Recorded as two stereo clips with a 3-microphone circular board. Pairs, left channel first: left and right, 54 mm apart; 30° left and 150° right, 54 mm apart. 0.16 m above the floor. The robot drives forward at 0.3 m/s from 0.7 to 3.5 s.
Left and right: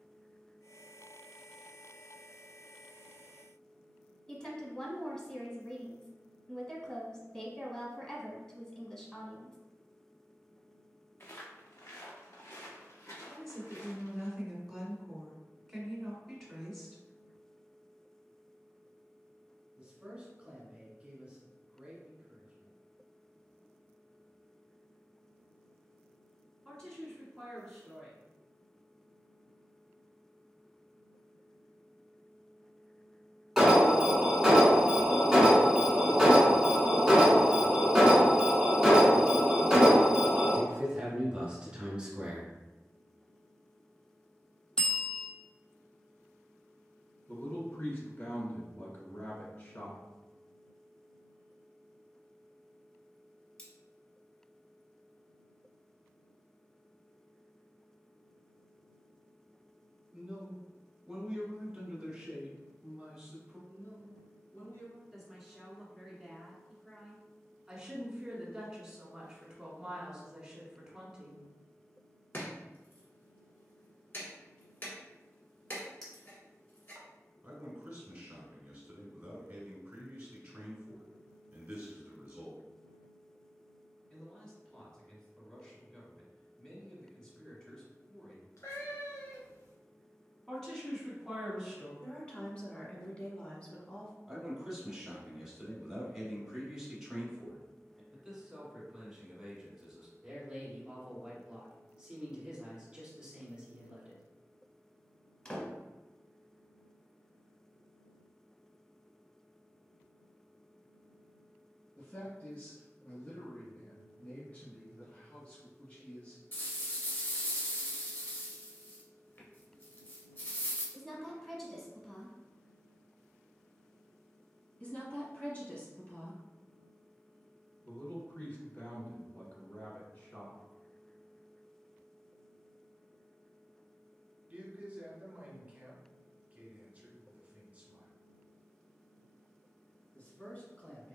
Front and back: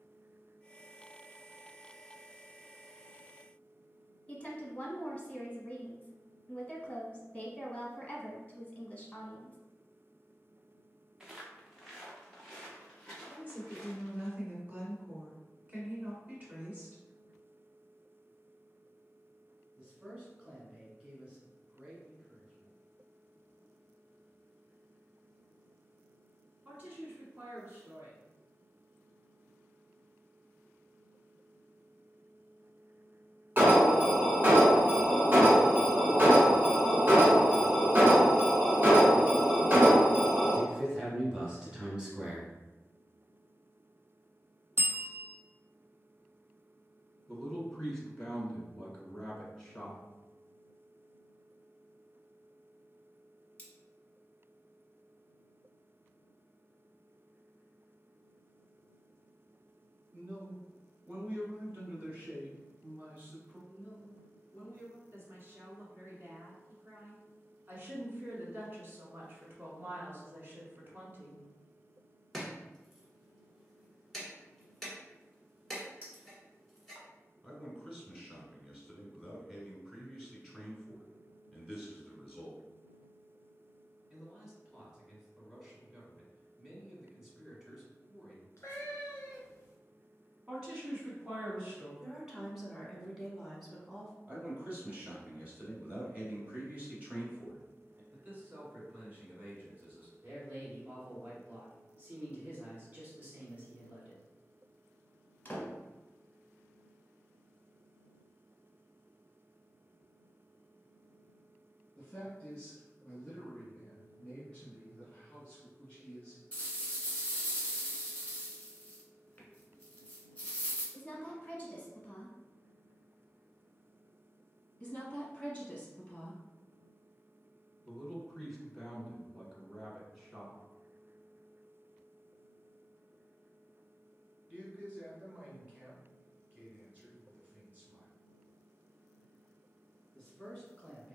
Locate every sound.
4.3 s a woman speaking: 40° left, 1.0 m
11.2 s footsteps: 130° left, 0.8 m; by 14.3 s 100° left, 2.5 m
13.3 s a woman speaking: 170° left, 1.7 m
19.8 s a man speaking: 115° right, 1.5 m
26.6 s a woman speaking: 160° left, 1.4 m
33.6 s an alarm: 170° right, 1.3 m
40.5 s a man speaking: 105° right, 1.4 m
44.8 s a bell: 165° left, 0.9 m
47.3 s a man speaking: 105° left, 1.3 m
53.6 s cutlery clinking: 55° left, 0.9 m
60.1 s a man speaking: 160° right, 1.7 m
63.7 s a man speaking: 80° left, 2.0 m
65.1 s a woman speaking: straight behind, 1.4 m
67.7 s a woman speaking: 160° right, 1.3 m
72.3 s chopping: 115° left, 1.3 m
76.0 s a clink: straight behind, 1.2 m
77.4 s a man speaking: 70° right, 1.1 m
84.1 s a man speaking: 135° left, 1.4 m
88.6 s a cat meowing: 70° left, 1.8 m
90.5 s a woman speaking: 160° left, 1.4 m
92.0 s a woman speaking: 125° left, 1.1 m
94.3 s a man speaking: 170° right, 1.5 m
98.1 s a man speaking: 170° right, 1.7 m
100.2 s a man speaking: 145° right, 1.1 m
105.5 s a door slam: 40° left, 0.8 m
112.0 s a man speaking: 85° left, 1.5 m
116.5 s a rattle: 80° left, 1.1 m
121.0 s a woman speaking: 35° left, 1.1 m
124.8 s a woman speaking: 80° left, 1.7 m
127.8 s a man speaking: 110° left, 1.3 m
134.5 s a man speaking: 125° right, 1.5 m
140.1 s a man speaking: 100° left, 1.6 m